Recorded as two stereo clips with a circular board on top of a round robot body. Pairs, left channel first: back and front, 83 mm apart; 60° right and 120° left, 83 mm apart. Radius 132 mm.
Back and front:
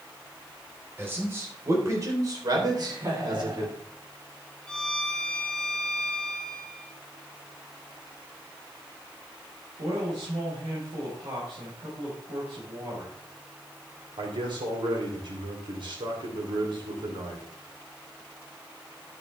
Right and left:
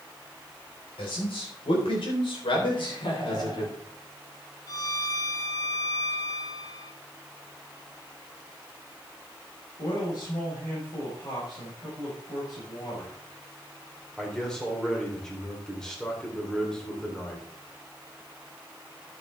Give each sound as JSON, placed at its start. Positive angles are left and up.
{"t": 1.0, "sound": "a man speaking", "azimuth_deg": -65, "distance_m": 4.5}
{"t": 2.7, "sound": "laughter", "azimuth_deg": -50, "distance_m": 4.0}
{"t": 4.7, "sound": "a violin", "azimuth_deg": -100, "distance_m": 1.2}
{"t": 9.8, "sound": "a man speaking", "azimuth_deg": -25, "distance_m": 5.0}
{"t": 14.2, "sound": "a man speaking", "azimuth_deg": 25, "distance_m": 3.5}